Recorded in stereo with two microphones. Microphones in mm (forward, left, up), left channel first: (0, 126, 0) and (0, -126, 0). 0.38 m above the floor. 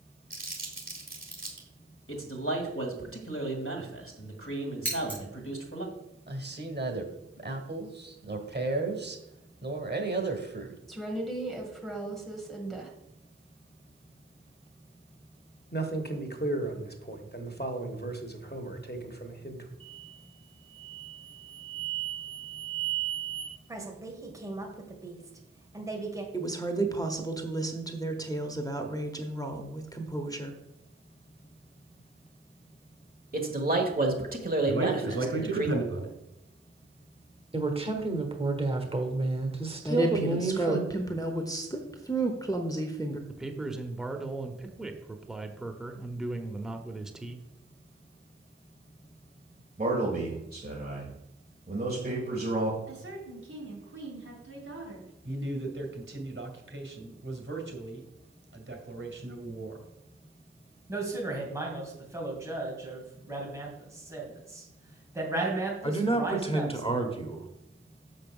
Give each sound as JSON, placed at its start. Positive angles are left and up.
{"t": 0.3, "sound": "crumpling", "side_deg": -50, "distance_m": 1.8}
{"t": 2.1, "sound": "a man speaking", "side_deg": 55, "distance_m": 1.8}
{"t": 4.8, "sound": "scissors", "side_deg": 5, "distance_m": 4.5}
{"t": 6.3, "sound": "a man speaking", "side_deg": -40, "distance_m": 1.3}
{"t": 10.9, "sound": "a woman speaking", "side_deg": 0, "distance_m": 1.6}
{"t": 15.7, "sound": "a man speaking", "side_deg": 40, "distance_m": 1.1}
{"t": 19.8, "sound": "an explosion", "side_deg": 5, "distance_m": 5.0}
{"t": 23.7, "sound": "a woman speaking", "side_deg": -15, "distance_m": 1.8}
{"t": 26.3, "sound": "a woman speaking", "side_deg": 15, "distance_m": 0.9}
{"t": 33.3, "sound": "a man speaking", "side_deg": -35, "distance_m": 1.4}
{"t": 34.7, "sound": "a man speaking", "side_deg": -50, "distance_m": 1.8}
{"t": 37.5, "sound": "a woman speaking", "side_deg": -20, "distance_m": 1.2}
{"t": 39.9, "sound": "a woman speaking", "side_deg": 15, "distance_m": 0.8}
{"t": 43.3, "sound": "a man speaking", "side_deg": 0, "distance_m": 0.8}
{"t": 49.8, "sound": "a man speaking", "side_deg": -35, "distance_m": 1.7}
{"t": 52.9, "sound": "a woman speaking", "side_deg": -60, "distance_m": 3.0}
{"t": 55.2, "sound": "a man speaking", "side_deg": -55, "distance_m": 2.5}
{"t": 60.9, "sound": "a man speaking", "side_deg": -10, "distance_m": 2.5}
{"t": 65.8, "sound": "a man speaking", "side_deg": 20, "distance_m": 0.9}